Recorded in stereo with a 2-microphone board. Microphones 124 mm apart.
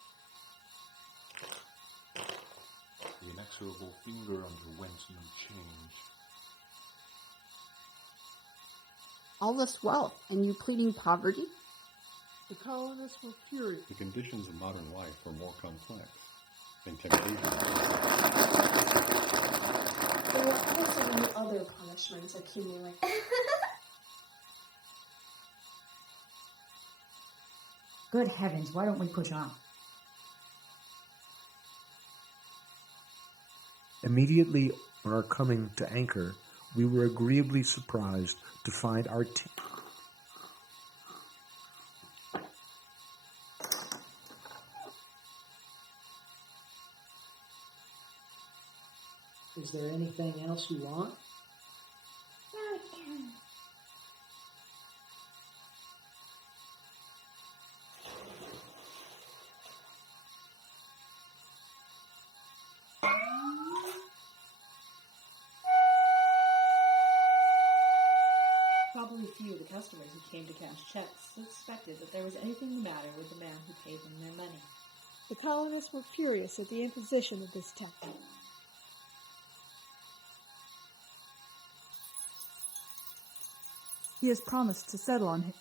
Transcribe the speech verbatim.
The inexorable finger underwent no change. All this wealth, and you pleading poverty? The colonists were furious. The conditions of modern life are more complex than temptation. There were also many other punishments accumulated. Good heavens, why don't we push on? Immediately on our coming to anchor, we were agreeably surprised to find our t- Is there anything else you want? Probably few of the customers who came to cash checks suspected that there was anything the matter with the man who paid them their money. The colonists were furious at the imposition of this tax. He has promised to settle on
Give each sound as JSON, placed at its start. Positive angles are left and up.
{"t": 1.3, "sound": "a crack", "side_deg": -85, "distance_m": 2.5}
{"t": 3.2, "sound": "a man speaking", "side_deg": 40, "distance_m": 1.9}
{"t": 9.4, "sound": "a woman speaking", "side_deg": 35, "distance_m": 0.6}
{"t": 12.5, "sound": "a woman speaking", "side_deg": -40, "distance_m": 1.1}
{"t": 13.9, "sound": "a man speaking", "side_deg": 80, "distance_m": 1.1}
{"t": 17.1, "sound": "crumpling", "side_deg": -40, "distance_m": 1.1}
{"t": 20.3, "sound": "a woman speaking", "side_deg": 35, "distance_m": 4.5}
{"t": 23.0, "sound": "a giggle", "side_deg": 0, "distance_m": 4.5}
{"t": 28.1, "sound": "a woman speaking", "side_deg": -25, "distance_m": 1.4}
{"t": 34.0, "sound": "a man speaking", "side_deg": -20, "distance_m": 0.7}
{"t": 39.6, "sound": "chewing", "side_deg": 40, "distance_m": 2.5}
{"t": 43.6, "sound": "a squeak", "side_deg": 25, "distance_m": 0.6}
{"t": 49.6, "sound": "a man speaking", "side_deg": -40, "distance_m": 2.0}
{"t": 52.5, "sound": "a child speaking", "side_deg": -10, "distance_m": 2.0}
{"t": 57.9, "sound": "a splash", "side_deg": -60, "distance_m": 8.0}
{"t": 63.0, "sound": "a bell", "side_deg": -65, "distance_m": 9.5}
{"t": 65.6, "sound": "a flute", "side_deg": 55, "distance_m": 1.9}
{"t": 68.9, "sound": "a woman speaking", "side_deg": -70, "distance_m": 2.5}
{"t": 75.3, "sound": "a woman speaking", "side_deg": 50, "distance_m": 0.6}
{"t": 78.0, "sound": "a snare drum", "side_deg": 75, "distance_m": 5.5}
{"t": 81.9, "sound": "keys jangling", "side_deg": -60, "distance_m": 2.5}
{"t": 84.2, "sound": "a woman speaking", "side_deg": -25, "distance_m": 0.5}